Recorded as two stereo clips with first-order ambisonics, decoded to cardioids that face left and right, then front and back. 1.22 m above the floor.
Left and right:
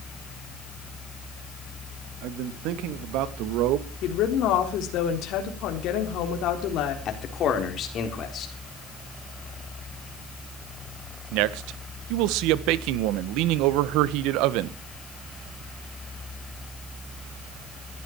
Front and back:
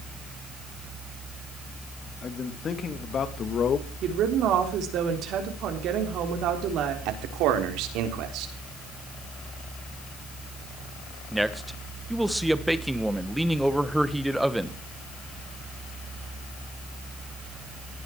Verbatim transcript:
I've been thinking about the rope. He'd ridden off as though intent upon getting home without delay. At the coroner's inquest. Next, you will see a baking woman leaning over her heated oven.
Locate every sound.
2.2 s a man speaking: 65° right, 2.5 m; by 3.9 s 60° right, 1.5 m
4.0 s a woman speaking: 135° left, 3.5 m
7.0 s a man speaking: 150° left, 4 m
11.3 s a man speaking: 95° right, 1.3 m